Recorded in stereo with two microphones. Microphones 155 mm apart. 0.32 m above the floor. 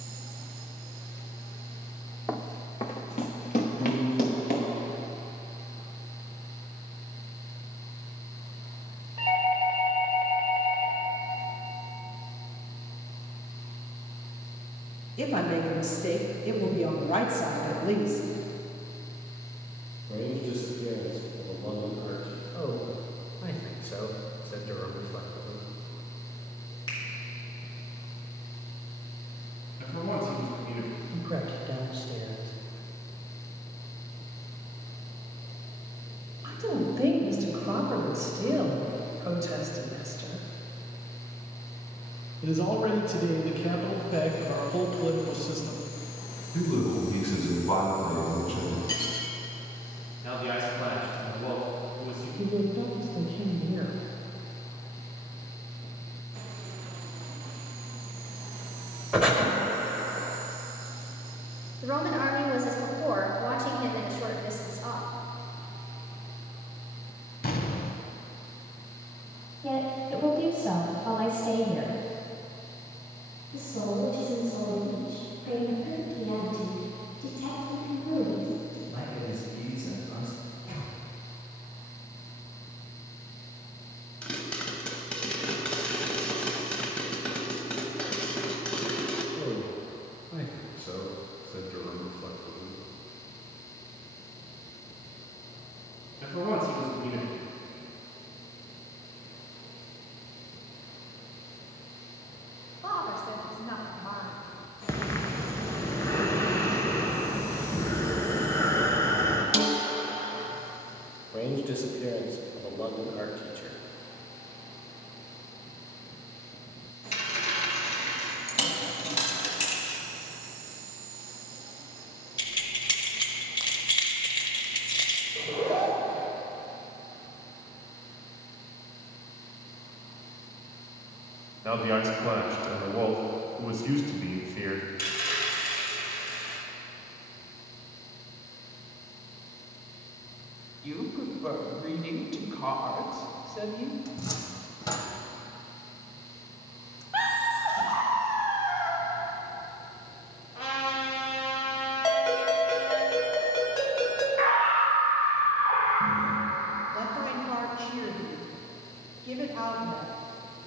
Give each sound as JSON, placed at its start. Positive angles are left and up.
{"t": 2.3, "sound": "running footsteps", "side_deg": 5, "distance_m": 0.8}
{"t": 3.8, "sound": "a piano", "side_deg": 55, "distance_m": 3.0}
{"t": 9.2, "sound": "a doorbell", "side_deg": -30, "distance_m": 1.6}
{"t": 15.2, "sound": "a woman speaking", "side_deg": 50, "distance_m": 1.5}
{"t": 20.1, "sound": "a man speaking", "side_deg": 25, "distance_m": 1.5}
{"t": 22.5, "sound": "a man speaking", "side_deg": 10, "distance_m": 0.9}
{"t": 26.9, "sound": "a finger snap", "side_deg": 30, "distance_m": 2.5}
{"t": 29.8, "sound": "a man speaking", "side_deg": 65, "distance_m": 2.5}
{"t": 31.1, "sound": "a man speaking", "side_deg": -30, "distance_m": 1.0}
{"t": 36.4, "sound": "a woman speaking", "side_deg": -20, "distance_m": 1.2}
{"t": 42.4, "sound": "a man speaking", "side_deg": 45, "distance_m": 1.3}
{"t": 46.5, "sound": "a man speaking", "side_deg": 40, "distance_m": 2.5}
{"t": 48.9, "sound": "dishes clattering", "side_deg": 25, "distance_m": 0.9}
{"t": 50.2, "sound": "a man speaking", "side_deg": 55, "distance_m": 2.5}
{"t": 52.4, "sound": "a woman speaking", "side_deg": -30, "distance_m": 1.0}
{"t": 59.1, "sound": "breathing", "side_deg": -5, "distance_m": 1.3}
{"t": 61.8, "sound": "a woman speaking", "side_deg": -15, "distance_m": 0.9}
{"t": 67.4, "sound": "an explosion", "side_deg": 75, "distance_m": 0.5}
{"t": 69.6, "sound": "a woman speaking", "side_deg": 10, "distance_m": 2.5}
{"t": 73.5, "sound": "a woman speaking", "side_deg": 65, "distance_m": 2.5}
{"t": 78.9, "sound": "a man speaking", "side_deg": 65, "distance_m": 3.0}
{"t": 80.4, "sound": "a microwave", "side_deg": 65, "distance_m": 2.5}
{"t": 84.2, "sound": "a pop", "side_deg": 5, "distance_m": 0.8}
{"t": 89.3, "sound": "a man speaking", "side_deg": 10, "distance_m": 1.0}
{"t": 96.2, "sound": "a man speaking", "side_deg": 65, "distance_m": 2.0}
{"t": 102.8, "sound": "a woman speaking", "side_deg": 20, "distance_m": 1.2}
{"t": 104.9, "sound": "breathing", "side_deg": 20, "distance_m": 0.8}
{"t": 109.5, "sound": "a snare drum", "side_deg": -50, "distance_m": 1.1}
{"t": 111.3, "sound": "a man speaking", "side_deg": 10, "distance_m": 1.0}
{"t": 117.1, "sound": "a dropped coin", "side_deg": 50, "distance_m": 1.6}
{"t": 118.5, "sound": "a dropped coin", "side_deg": 45, "distance_m": 1.0}
{"t": 122.4, "sound": "keys jangling", "side_deg": 30, "distance_m": 0.7}
{"t": 125.3, "sound": "a zipper", "side_deg": 50, "distance_m": 2.5}
{"t": 131.6, "sound": "a man speaking", "side_deg": -20, "distance_m": 1.0}
{"t": 135.0, "sound": "a dropped coin", "side_deg": 80, "distance_m": 2.0}
{"t": 140.8, "sound": "a woman speaking", "side_deg": 0, "distance_m": 1.1}
{"t": 144.1, "sound": "a cupboard door", "side_deg": 25, "distance_m": 0.7}
{"t": 147.1, "sound": "laughter", "side_deg": -15, "distance_m": 1.4}
{"t": 150.6, "sound": "a trumpet", "side_deg": 40, "distance_m": 1.4}
{"t": 152.0, "sound": "a ringtone", "side_deg": 25, "distance_m": 1.6}
{"t": 154.4, "sound": "a scream", "side_deg": 60, "distance_m": 2.0}
{"t": 156.9, "sound": "a woman speaking", "side_deg": -30, "distance_m": 0.9}